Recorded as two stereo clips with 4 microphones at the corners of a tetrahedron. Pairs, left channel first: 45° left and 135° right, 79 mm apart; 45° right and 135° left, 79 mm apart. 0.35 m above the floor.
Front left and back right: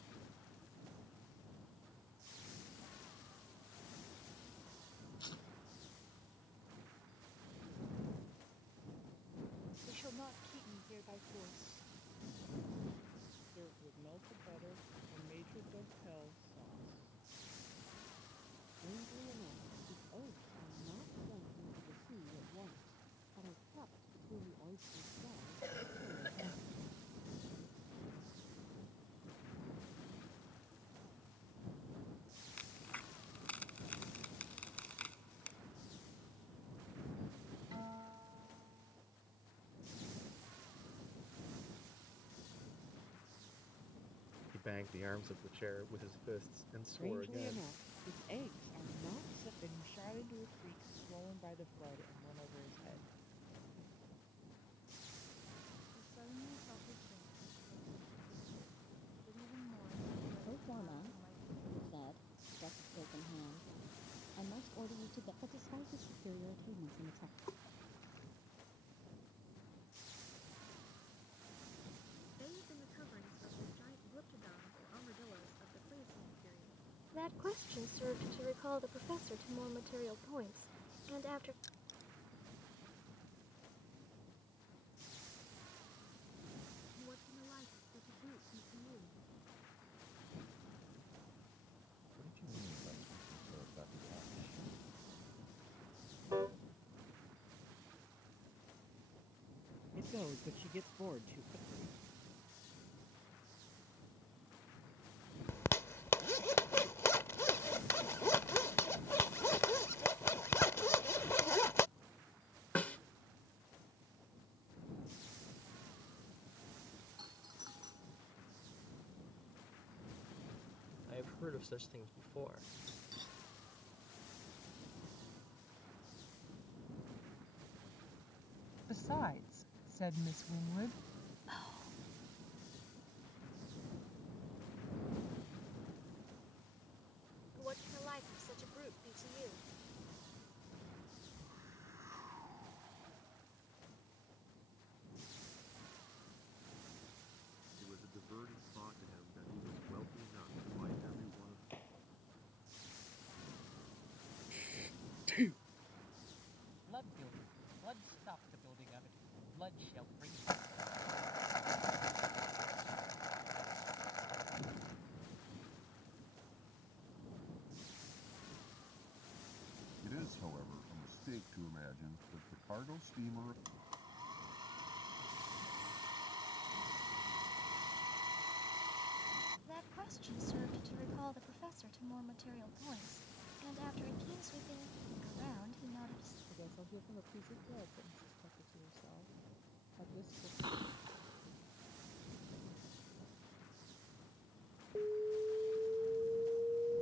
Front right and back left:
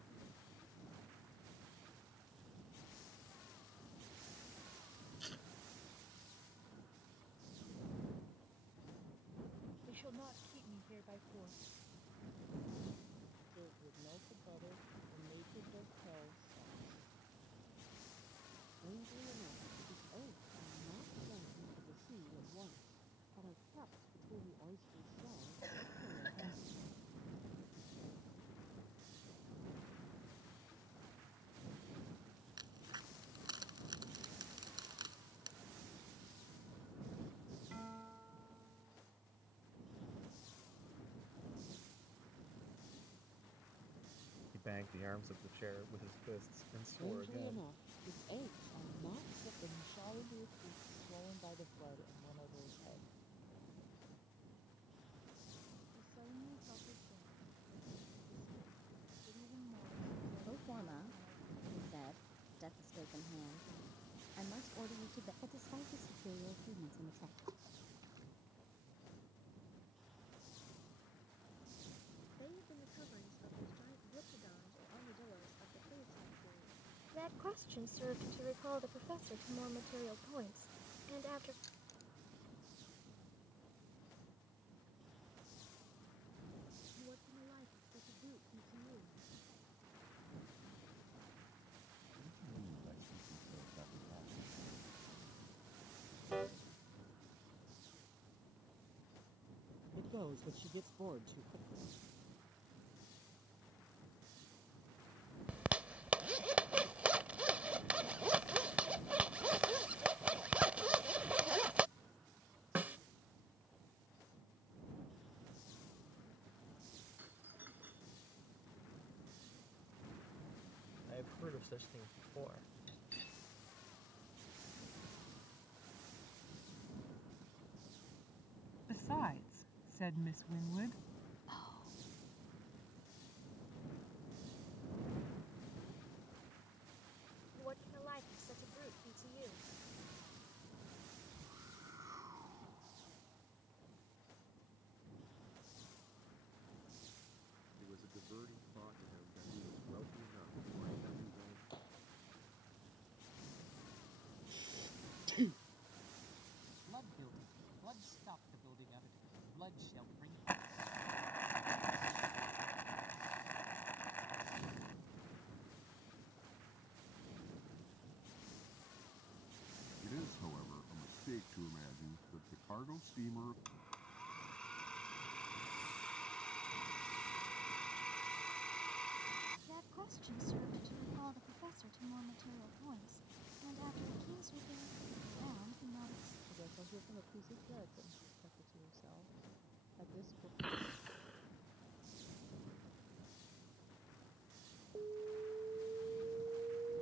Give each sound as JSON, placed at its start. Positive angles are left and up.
{"t": 5.2, "sound": "tape being pulled", "azimuth_deg": 45}
{"t": 9.9, "sound": "a woman speaking", "azimuth_deg": 165}
{"t": 13.5, "sound": "a woman speaking", "azimuth_deg": 155}
{"t": 18.8, "sound": "a woman speaking", "azimuth_deg": 180}
{"t": 25.6, "sound": "a cough", "azimuth_deg": -5}
{"t": 32.6, "sound": "a crack", "azimuth_deg": 115}
{"t": 37.7, "sound": "a guitar", "azimuth_deg": -150}
{"t": 44.5, "sound": "a man speaking", "azimuth_deg": 160}
{"t": 47.0, "sound": "a woman speaking", "azimuth_deg": -30}
{"t": 49.6, "sound": "a woman speaking", "azimuth_deg": -15}
{"t": 56.0, "sound": "a woman speaking", "azimuth_deg": 125}
{"t": 60.5, "sound": "a woman speaking", "azimuth_deg": 40}
{"t": 65.4, "sound": "a woman speaking", "azimuth_deg": -170}
{"t": 67.4, "sound": "a splash", "azimuth_deg": 95}
{"t": 72.4, "sound": "a woman speaking", "azimuth_deg": -15}
{"t": 77.1, "sound": "a woman speaking", "azimuth_deg": 175}
{"t": 81.6, "sound": "crushing", "azimuth_deg": 0}
{"t": 87.0, "sound": "a woman speaking", "azimuth_deg": 120}
{"t": 92.2, "sound": "a man speaking", "azimuth_deg": 170}
{"t": 96.3, "sound": "a piano", "azimuth_deg": -135}
{"t": 100.0, "sound": "a man speaking", "azimuth_deg": 160}
{"t": 105.5, "sound": "a zipper", "azimuth_deg": 80}
{"t": 112.8, "sound": "a snare drum", "azimuth_deg": 95}
{"t": 117.2, "sound": "a doorbell", "azimuth_deg": -160}
{"t": 121.1, "sound": "a man speaking", "azimuth_deg": -25}
{"t": 122.9, "sound": "cutlery clinking", "azimuth_deg": -115}
{"t": 128.9, "sound": "a woman speaking", "azimuth_deg": 15}
{"t": 131.5, "sound": "whispering", "azimuth_deg": -45}
{"t": 137.6, "sound": "a woman speaking", "azimuth_deg": -40}
{"t": 141.3, "sound": "a whoosh", "azimuth_deg": 175}
{"t": 147.8, "sound": "a man speaking", "azimuth_deg": 155}
{"t": 151.7, "sound": "a gunshot", "azimuth_deg": -20}
{"t": 154.5, "sound": "breathing", "azimuth_deg": 155}
{"t": 156.9, "sound": "a man speaking", "azimuth_deg": 155}
{"t": 160.5, "sound": "crumpling", "azimuth_deg": 20}
{"t": 170.0, "sound": "a man speaking", "azimuth_deg": -90}
{"t": 173.7, "sound": "a blender", "azimuth_deg": -120}
{"t": 179.7, "sound": "a woman speaking", "azimuth_deg": 135}
{"t": 186.5, "sound": "a woman speaking", "azimuth_deg": 85}
{"t": 190.6, "sound": "a gunshot", "azimuth_deg": -130}
{"t": 194.9, "sound": "an alarm", "azimuth_deg": 170}